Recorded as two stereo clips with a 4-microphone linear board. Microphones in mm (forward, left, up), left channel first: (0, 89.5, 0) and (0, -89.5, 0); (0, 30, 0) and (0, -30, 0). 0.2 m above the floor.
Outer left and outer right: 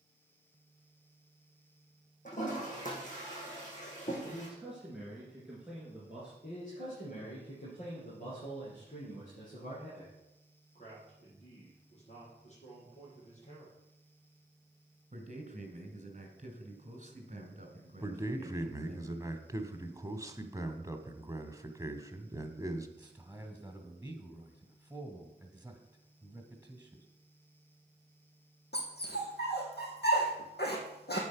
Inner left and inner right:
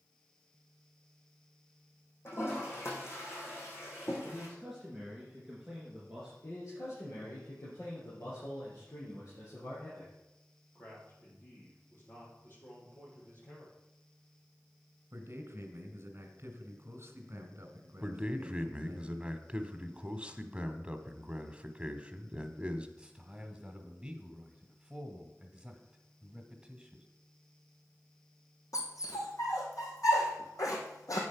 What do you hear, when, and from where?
2.2 s a toilet flushing: 45° left (ahead or behind), 5 m
4.2 s a man speaking: 5° right (ahead or behind), 3.5 m
6.4 s a man speaking: 50° left (ahead or behind), 5.5 m
10.8 s a man speaking: 40° left (ahead or behind), 7 m
15.1 s a man speaking: 40° right (ahead or behind), 2.5 m
18.0 s a man speaking: 20° right (ahead or behind), 1.0 m
23.0 s a man speaking: 10° right (ahead or behind), 1.4 m
28.7 s a dog barking: 65° left (ahead or behind), 2.5 m